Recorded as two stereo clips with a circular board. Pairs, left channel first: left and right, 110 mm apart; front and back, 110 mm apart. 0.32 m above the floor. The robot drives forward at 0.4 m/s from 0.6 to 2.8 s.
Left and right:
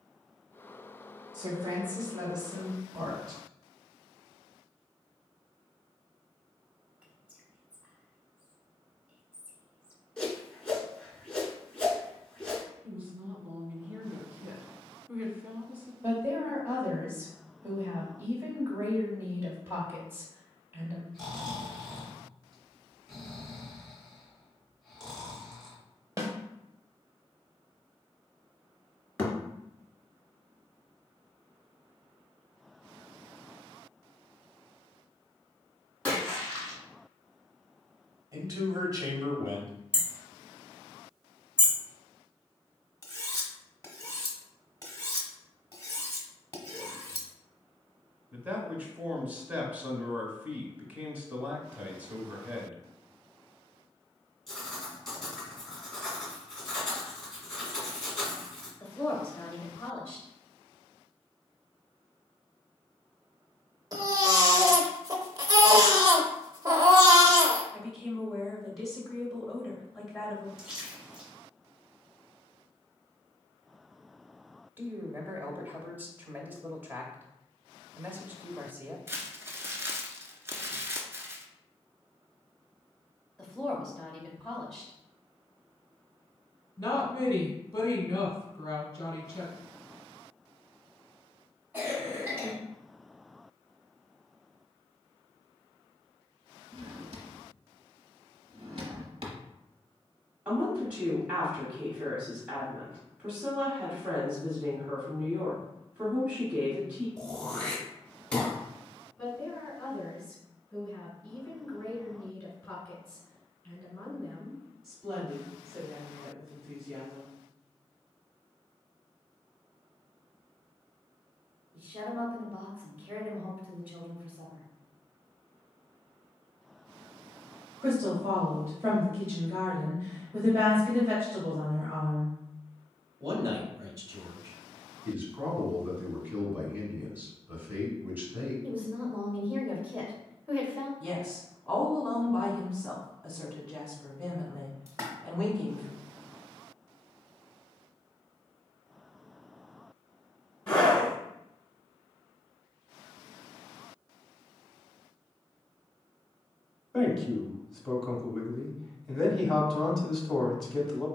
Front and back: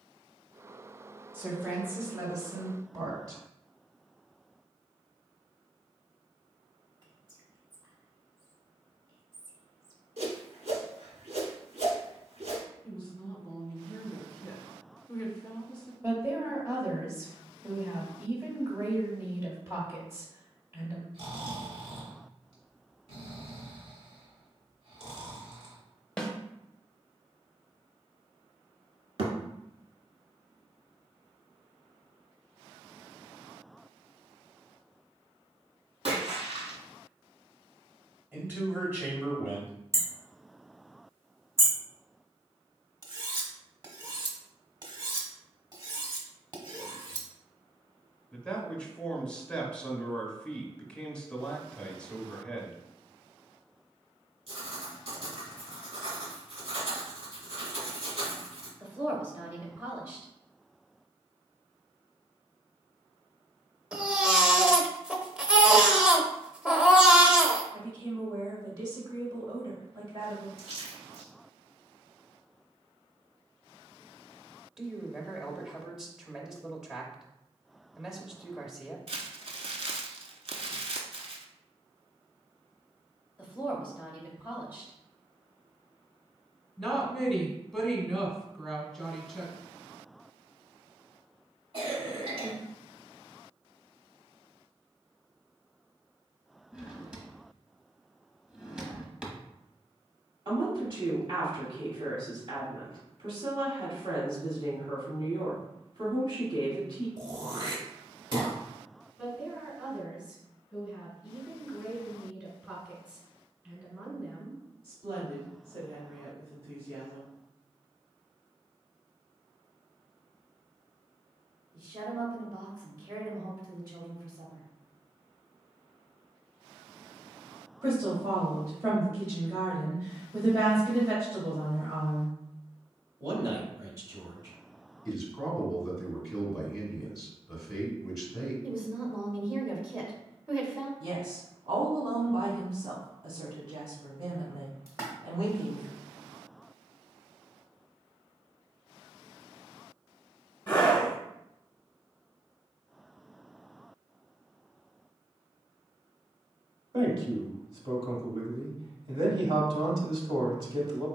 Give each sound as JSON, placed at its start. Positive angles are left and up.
{"t": 1.3, "sound": "a woman speaking", "azimuth_deg": -115, "distance_m": 1.6}
{"t": 7.0, "sound": "whispering", "azimuth_deg": -165, "distance_m": 1.8}
{"t": 10.2, "sound": "a whoosh", "azimuth_deg": 170, "distance_m": 0.9}
{"t": 12.8, "sound": "a woman speaking", "azimuth_deg": -45, "distance_m": 0.9}
{"t": 16.0, "sound": "a woman speaking", "azimuth_deg": -140, "distance_m": 1.6}
{"t": 21.1, "sound": "snoring", "azimuth_deg": 180, "distance_m": 2.0}
{"t": 26.2, "sound": "a snare drum", "azimuth_deg": -75, "distance_m": 0.7}
{"t": 29.2, "sound": "a thud", "azimuth_deg": 160, "distance_m": 1.4}
{"t": 36.0, "sound": "a splash", "azimuth_deg": 160, "distance_m": 1.9}
{"t": 38.3, "sound": "a man speaking", "azimuth_deg": -120, "distance_m": 1.8}
{"t": 39.9, "sound": "hammering", "azimuth_deg": -160, "distance_m": 1.1}
{"t": 43.0, "sound": "cutlery clinking", "azimuth_deg": 140, "distance_m": 1.0}
{"t": 48.3, "sound": "a man speaking", "azimuth_deg": -55, "distance_m": 0.8}
{"t": 54.5, "sound": "writing", "azimuth_deg": 175, "distance_m": 1.6}
{"t": 58.8, "sound": "a woman speaking", "azimuth_deg": 150, "distance_m": 1.1}
{"t": 63.9, "sound": "a baby crying", "azimuth_deg": -105, "distance_m": 0.6}
{"t": 67.7, "sound": "a woman speaking", "azimuth_deg": 175, "distance_m": 1.7}
{"t": 70.6, "sound": "a splash", "azimuth_deg": -175, "distance_m": 1.8}
{"t": 74.8, "sound": "a man speaking", "azimuth_deg": -100, "distance_m": 0.8}
{"t": 79.1, "sound": "crumpling", "azimuth_deg": -155, "distance_m": 0.6}
{"t": 83.4, "sound": "a woman speaking", "azimuth_deg": 160, "distance_m": 1.5}
{"t": 86.8, "sound": "a woman speaking", "azimuth_deg": 85, "distance_m": 1.0}
{"t": 91.7, "sound": "a cough", "azimuth_deg": -160, "distance_m": 2.0}
{"t": 96.7, "sound": "a drawer", "azimuth_deg": -100, "distance_m": 0.8}
{"t": 100.5, "sound": "a woman speaking", "azimuth_deg": -165, "distance_m": 2.0}
{"t": 107.2, "sound": "throat clearing", "azimuth_deg": 165, "distance_m": 1.2}
{"t": 109.2, "sound": "a woman speaking", "azimuth_deg": 130, "distance_m": 1.5}
{"t": 114.8, "sound": "a woman speaking", "azimuth_deg": 180, "distance_m": 1.4}
{"t": 121.7, "sound": "a woman speaking", "azimuth_deg": -155, "distance_m": 1.3}
{"t": 127.8, "sound": "a woman speaking", "azimuth_deg": -140, "distance_m": 1.4}
{"t": 133.2, "sound": "a man speaking", "azimuth_deg": -130, "distance_m": 1.4}
{"t": 135.1, "sound": "a man speaking", "azimuth_deg": -85, "distance_m": 1.2}
{"t": 138.6, "sound": "a woman speaking", "azimuth_deg": -135, "distance_m": 1.4}
{"t": 141.0, "sound": "a woman speaking", "azimuth_deg": 165, "distance_m": 2.0}
{"t": 144.9, "sound": "a splash", "azimuth_deg": -130, "distance_m": 1.2}
{"t": 150.7, "sound": "a scream", "azimuth_deg": 45, "distance_m": 0.9}
{"t": 156.9, "sound": "a man speaking", "azimuth_deg": 170, "distance_m": 1.5}